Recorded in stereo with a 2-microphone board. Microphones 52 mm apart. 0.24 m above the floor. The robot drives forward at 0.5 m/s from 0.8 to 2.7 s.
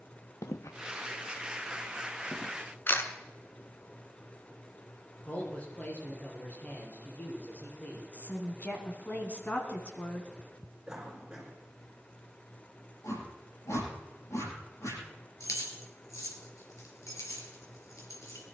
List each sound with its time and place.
0.4 s footsteps: 75° left (ahead or behind), 0.9 m; by 2.6 s 30° left (ahead or behind), 3 m
2.9 s a camera shutter: 45° left (ahead or behind), 1.3 m
5.2 s a man speaking: 35° left (ahead or behind), 6 m
8.1 s a woman speaking: 30° left (ahead or behind), 2.5 m
10.9 s a cough: 10° right (ahead or behind), 9 m
13.0 s a whoosh: 80° left, 10 m
15.4 s keys jangling: 75° left (ahead or behind), 3 m